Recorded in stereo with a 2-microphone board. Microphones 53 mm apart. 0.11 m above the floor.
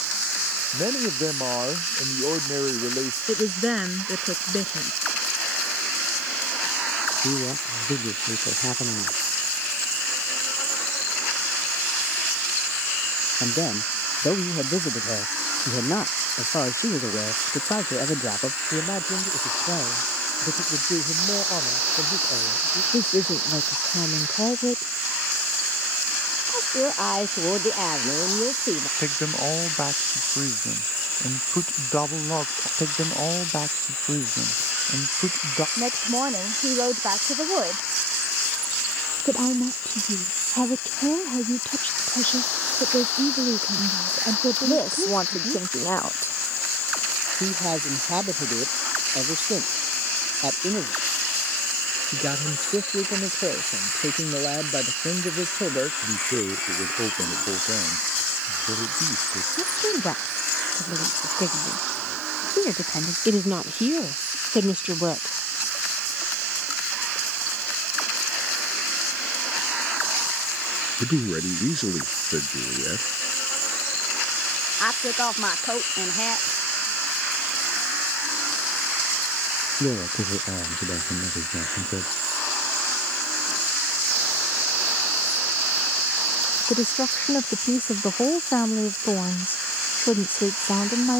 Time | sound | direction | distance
0.7 | a man speaking | 65° right (ahead or behind) | ?
3.3 | a woman speaking | 10° right (ahead or behind) | ?
7.2 | a man speaking | 30° left (ahead or behind) | ?
13.4 | a man speaking | 65° left (ahead or behind) | ?
18.7 | a man speaking | 80° left | ?
22.9 | a woman speaking | 55° left (ahead or behind) | ?
26.5 | a woman speaking | centre (ahead or behind) | ?
29.0 | a man speaking | 30° left (ahead or behind) | ?
32.8 | a man speaking | 65° left (ahead or behind) | ?
35.8 | a woman speaking | 60° right (ahead or behind) | ?
39.2 | a woman speaking | 30° left (ahead or behind) | ?
44.6 | a woman speaking | 45° left (ahead or behind) | ?
47.4 | a man speaking | 25° right (ahead or behind) | ?
52.1 | a man speaking | 15° right (ahead or behind) | ?
56.0 | a man speaking | 20° left (ahead or behind) | ?
59.6 | a woman speaking | 55° left (ahead or behind) | ?
63.2 | a woman speaking | 20° right (ahead or behind) | ?
71.0 | a man speaking | centre (ahead or behind) | ?
74.8 | a woman speaking | 10° left (ahead or behind) | ?
79.8 | a man speaking | 25° left (ahead or behind) | ?
86.7 | a woman speaking | 40° left (ahead or behind) | ?